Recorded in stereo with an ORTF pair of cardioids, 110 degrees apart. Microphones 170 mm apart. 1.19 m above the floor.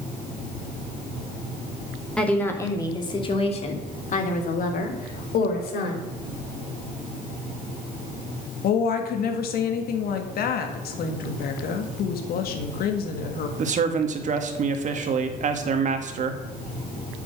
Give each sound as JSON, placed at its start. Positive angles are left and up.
{"t": 2.2, "sound": "a woman speaking", "azimuth_deg": 5, "distance_m": 2.5}
{"t": 8.6, "sound": "a woman speaking", "azimuth_deg": 65, "distance_m": 2.0}
{"t": 13.6, "sound": "a man speaking", "azimuth_deg": -45, "distance_m": 2.0}